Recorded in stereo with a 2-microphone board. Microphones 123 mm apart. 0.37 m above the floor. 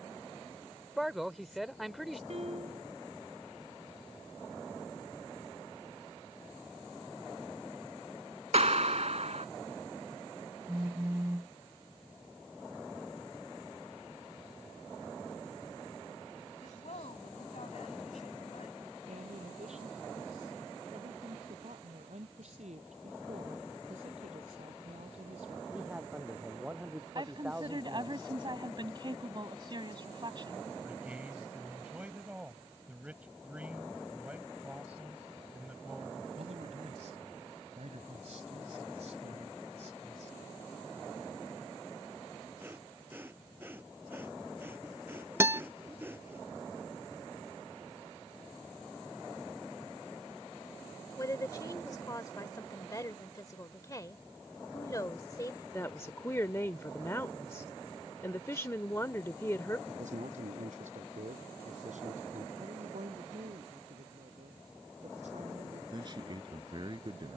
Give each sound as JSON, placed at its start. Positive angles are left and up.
{"t": 1.0, "sound": "a man speaking", "side_deg": 0}
{"t": 2.3, "sound": "a piano", "side_deg": -60}
{"t": 8.5, "sound": "a clap", "side_deg": -60}
{"t": 10.7, "sound": "a phone buzzing", "side_deg": -15}
{"t": 16.6, "sound": "a woman speaking", "side_deg": 70}
{"t": 19.1, "sound": "a woman speaking", "side_deg": -70}
{"t": 25.7, "sound": "a man speaking", "side_deg": -10}
{"t": 27.1, "sound": "a woman speaking", "side_deg": -40}
{"t": 30.8, "sound": "a man speaking", "side_deg": -10}
{"t": 36.4, "sound": "a man speaking", "side_deg": -65}
{"t": 42.6, "sound": "breathing", "side_deg": -15}
{"t": 45.4, "sound": "a guitar", "side_deg": -20}
{"t": 51.2, "sound": "a woman speaking", "side_deg": 30}
{"t": 55.7, "sound": "a woman speaking", "side_deg": 20}
{"t": 59.9, "sound": "a man speaking", "side_deg": -85}
{"t": 62.6, "sound": "a woman speaking", "side_deg": -70}
{"t": 65.9, "sound": "a man speaking", "side_deg": -40}